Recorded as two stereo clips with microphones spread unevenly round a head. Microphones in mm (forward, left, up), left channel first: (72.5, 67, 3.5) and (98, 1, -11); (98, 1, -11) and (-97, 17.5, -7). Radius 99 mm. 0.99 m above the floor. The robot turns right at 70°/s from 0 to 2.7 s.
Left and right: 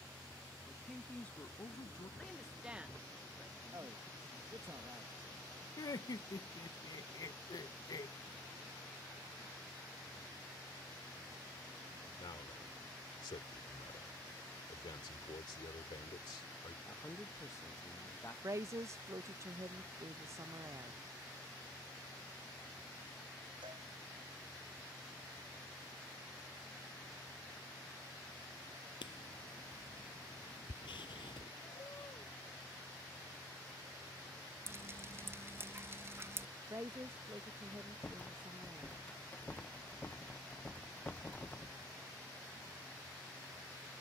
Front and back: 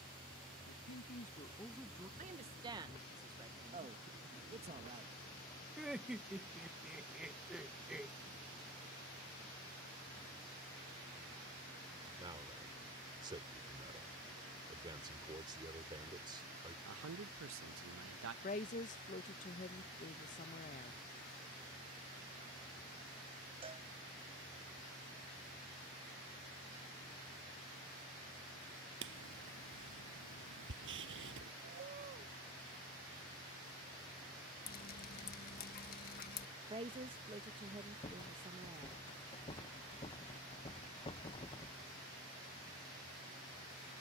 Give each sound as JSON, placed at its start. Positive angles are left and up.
{"t": 0.7, "sound": "a woman speaking", "azimuth_deg": 5}
{"t": 2.2, "sound": "a woman speaking", "azimuth_deg": -160}
{"t": 3.7, "sound": "a man speaking", "azimuth_deg": -125}
{"t": 5.8, "sound": "laughter", "azimuth_deg": 90}
{"t": 12.2, "sound": "a man speaking", "azimuth_deg": 105}
{"t": 16.9, "sound": "a man speaking", "azimuth_deg": -175}
{"t": 18.4, "sound": "a woman speaking", "azimuth_deg": -50}
{"t": 23.6, "sound": "a cowbell", "azimuth_deg": -120}
{"t": 29.0, "sound": "writing", "azimuth_deg": 145}
{"t": 31.6, "sound": "a bird", "azimuth_deg": 170}
{"t": 34.7, "sound": "dripping", "azimuth_deg": -35}
{"t": 36.7, "sound": "a woman speaking", "azimuth_deg": -120}
{"t": 38.0, "sound": "a rattle", "azimuth_deg": 40}